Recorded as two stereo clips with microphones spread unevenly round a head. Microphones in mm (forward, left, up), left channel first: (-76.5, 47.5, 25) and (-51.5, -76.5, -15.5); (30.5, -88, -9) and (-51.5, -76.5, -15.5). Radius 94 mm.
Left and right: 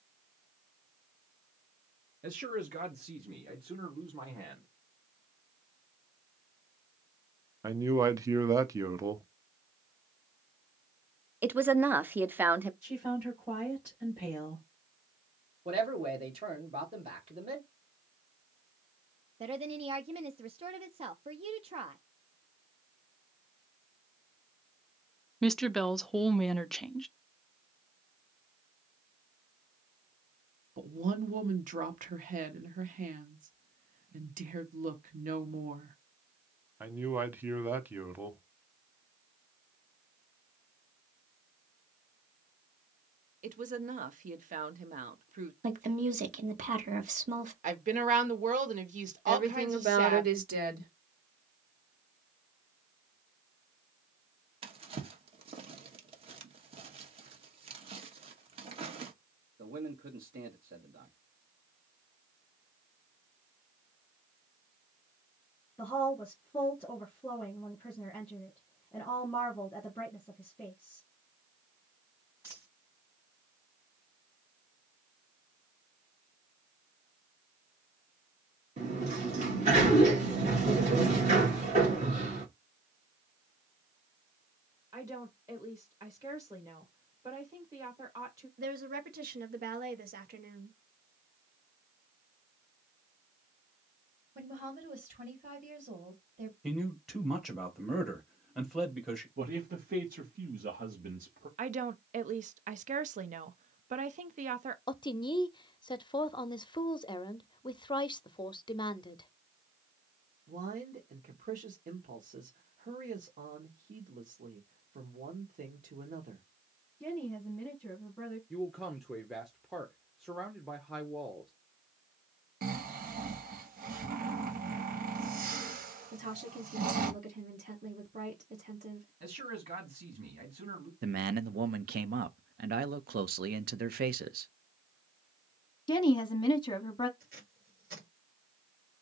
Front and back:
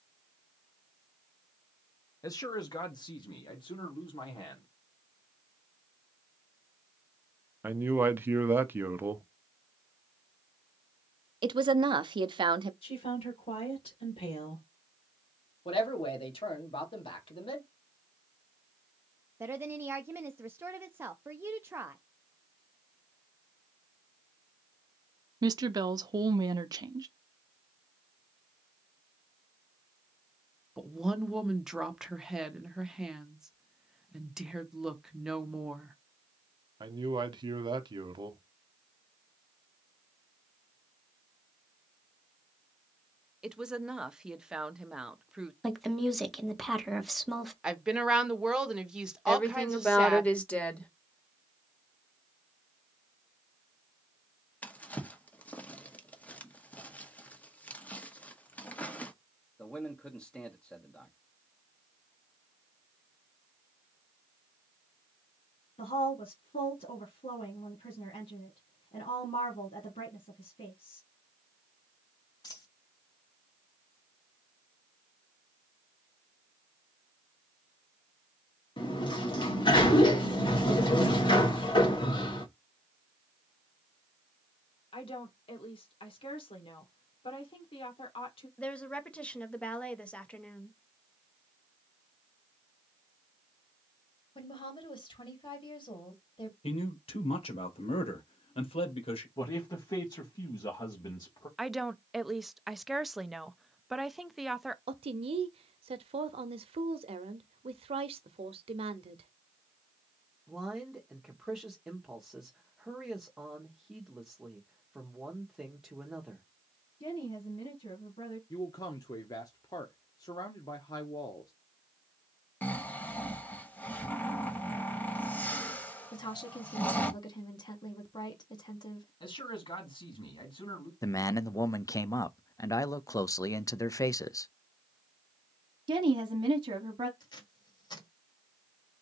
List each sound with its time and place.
2.2 s a man speaking: 40° right, 0.8 m; by 4.7 s straight ahead, 1.9 m
7.6 s a man speaking: 150° right, 0.5 m
11.4 s a woman speaking: 160° right, 0.7 m
12.8 s a woman speaking: straight ahead, 2 m
15.7 s a man speaking: 15° right, 1.8 m
19.4 s a woman speaking: 125° right, 0.6 m
25.4 s a woman speaking: 165° left, 0.5 m
30.8 s a woman speaking: 100° right, 1.1 m
36.8 s a man speaking: 165° right, 1.0 m
43.4 s a woman speaking: 105° right, 0.9 m
45.6 s a woman speaking: 100° right, 1.0 m
47.6 s a woman speaking: 105° right, 1.3 m
49.3 s a woman speaking: 80° right, 1.6 m
54.6 s a drawer: 45° right, 1.0 m
59.6 s a man speaking: 85° right, 1.3 m
65.8 s a woman speaking: 25° left, 1.6 m
72.4 s a dropped coin: 10° left, 2.5 m
78.8 s a sliding door: 20° right, 1.9 m
84.9 s a woman speaking: straight ahead, 1.7 m
88.6 s a woman speaking: 80° right, 1.2 m
94.3 s a woman speaking: 25° right, 3 m
96.6 s a man speaking: 10° left, 1.4 m
99.4 s a man speaking: 40° right, 1.4 m
101.6 s a woman speaking: 95° right, 0.6 m
104.9 s a woman speaking: 155° left, 0.7 m
110.5 s a man speaking: 105° right, 1.2 m
117.0 s a woman speaking: 20° left, 1.7 m
118.5 s a man speaking: 25° left, 0.6 m
122.6 s snoring: 80° right, 1.2 m
126.1 s a woman speaking: 20° right, 1.1 m
129.2 s a man speaking: 25° right, 3 m
131.0 s a man speaking: 60° right, 0.5 m
135.9 s a woman speaking: 135° left, 0.8 m
137.2 s tape being pulled: 30° right, 2.5 m